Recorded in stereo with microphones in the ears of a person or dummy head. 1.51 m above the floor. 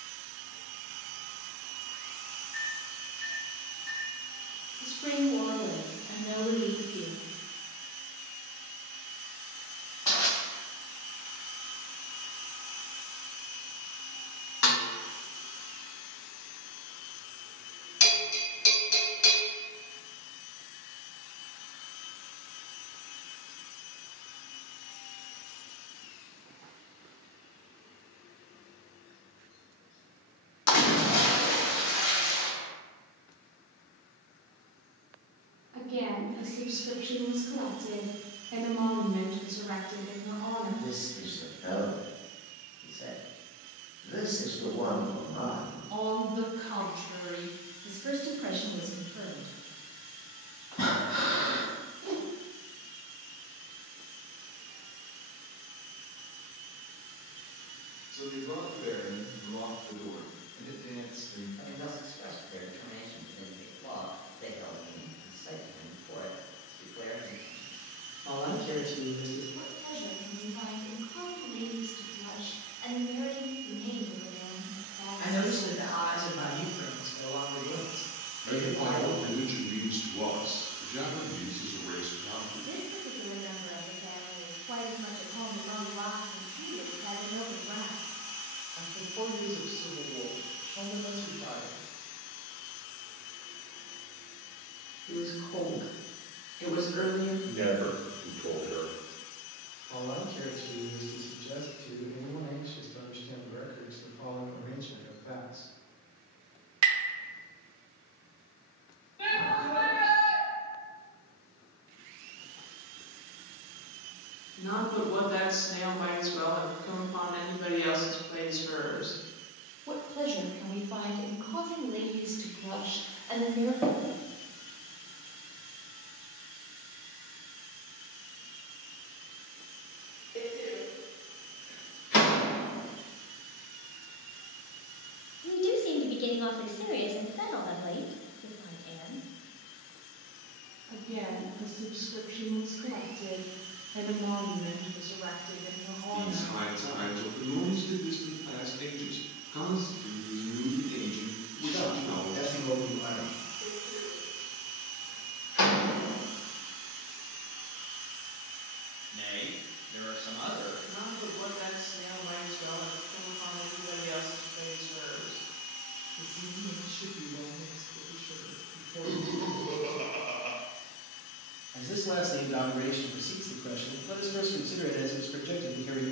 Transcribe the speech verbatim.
The spring wore away, and no relief appeared. Again, a subscription was collected, and a monument was erected in her honor. "This is the dome," he said. "This is the one for Mom." "On the contrary." His first impression was confirmed. So they brought the Baron and locked the door, and it danced and... Having thus expressed their determination to vindicate the law, they held a meeting and cited him before it to declare his intentions. "All I care to is this..." What pleasure can you find in causing ladies to blush and meriting the name of a man who depraves... I noticed that the eyes of my new friends go along with yours. Make it what our religion means to us. The Japanese is a race without... This particular member of the family is quite as much at home among rocks and cedars as in open grass. After four years of civil war, Shonen was retired. It was cold. It was early in... Never, he told her. All I care to is to suggest to anyone anxious to understand the records the following arrangement of facts. Not but what that snail might as well have come upon anybody else's plate as hers. What pleasure can we find in causing ladies to blush and merit... "You do seem to be getting awfully serious and settled of late," replied Anne. Again, a subscription was collected, and a monument was erected in her honor. These high tides of the most distant past ages constitute this new agent with such knowledge... Passing over you army. Nay, there are some other... Not but what that snail might as well have come upon anybody else's plate as hers. The Zenith should be well rested, assured, before he... As this last named operation precedes the crushing, let us first consider it as it was projected and carried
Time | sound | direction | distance
2.5 | a microwave | 45° left (ahead or behind) | 1.3 m
4.8 | a woman speaking | 35° left (ahead or behind) | 1.1 m
10.1 | crushing | 15° left (ahead or behind) | 1.3 m
14.6 | a snare drum | 70° left (ahead or behind) | 0.7 m
18.0 | a bell | 85° left | 1.4 m
30.7 | a splash | 80° left | 0.7 m
35.7 | a woman speaking | 60° right (ahead or behind) | 0.9 m
40.8 | a man speaking | 25° left (ahead or behind) | 1.5 m
45.9 | a woman speaking | 20° right (ahead or behind) | 1.1 m
47.8 | a woman speaking | 60° right (ahead or behind) | 0.7 m
50.7 | breathing | 25° left (ahead or behind) | 1.5 m
52.0 | a whoosh | 70° right (ahead or behind) | 0.6 m
58.1 | a man speaking | 40° left (ahead or behind) | 1.2 m
61.6 | a man speaking | 35° left (ahead or behind) | 1.2 m
68.2 | a man speaking | 55° left (ahead or behind) | 0.9 m
69.5 | a woman speaking | 65° left (ahead or behind) | 1.3 m
75.2 | a man speaking | 55° left (ahead or behind) | 1.0 m
78.4 | a man speaking | 5° right (ahead or behind) | 0.9 m
82.6 | a woman speaking | 60° right (ahead or behind) | 0.5 m
88.8 | a woman speaking | 15° left (ahead or behind) | 0.7 m
95.1 | a woman speaking | 35° left (ahead or behind) | 1.3 m
97.5 | a man speaking | 75° right (ahead or behind) | 0.8 m
99.9 | a man speaking | 35° left (ahead or behind) | 1.2 m
106.8 | tapping | 90° right | 0.8 m
109.2 | a shout | 25° left (ahead or behind) | 1.4 m
114.6 | a woman speaking | 75° left (ahead or behind) | 1.0 m
119.9 | a woman speaking | 5° right (ahead or behind) | 0.8 m
123.8 | tapping | 5° right (ahead or behind) | 0.9 m
130.3 | a door slam | 55° left (ahead or behind) | 0.9 m
135.4 | a woman speaking | 65° left (ahead or behind) | 0.5 m
140.9 | a woman speaking | 65° right (ahead or behind) | 0.7 m
146.1 | a man speaking | 85° left | 1.2 m
151.6 | a man speaking | 35° left (ahead or behind) | 1.3 m
153.6 | a door slam | 65° left (ahead or behind) | 1.3 m
159.1 | a man speaking | 35° right (ahead or behind) | 1.0 m
160.8 | a woman speaking | 70° right (ahead or behind) | 1.1 m
166.2 | a woman speaking | 55° right (ahead or behind) | 0.9 m
169.0 | laughter | 30° right (ahead or behind) | 0.9 m
171.7 | a man speaking | 15° left (ahead or behind) | 0.7 m